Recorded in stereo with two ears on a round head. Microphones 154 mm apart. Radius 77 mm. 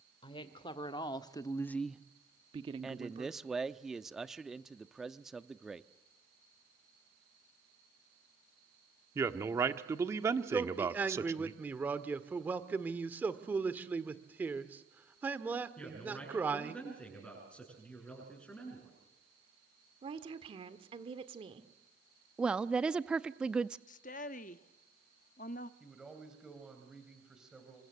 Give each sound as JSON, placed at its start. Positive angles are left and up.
{"t": 0.2, "sound": "a woman speaking", "side_deg": 30, "distance_m": 2.0}
{"t": 2.8, "sound": "a man speaking", "side_deg": 0, "distance_m": 0.8}
{"t": 9.2, "sound": "a man speaking", "side_deg": -15, "distance_m": 1.4}
{"t": 10.5, "sound": "a man speaking", "side_deg": -10, "distance_m": 1.5}
{"t": 15.8, "sound": "a man speaking", "side_deg": 5, "distance_m": 8.0}
{"t": 20.0, "sound": "a woman speaking", "side_deg": -30, "distance_m": 1.8}
{"t": 22.4, "sound": "a woman speaking", "side_deg": -5, "distance_m": 0.6}
{"t": 23.9, "sound": "a woman speaking", "side_deg": 50, "distance_m": 0.9}
{"t": 25.8, "sound": "a man speaking", "side_deg": -5, "distance_m": 4.0}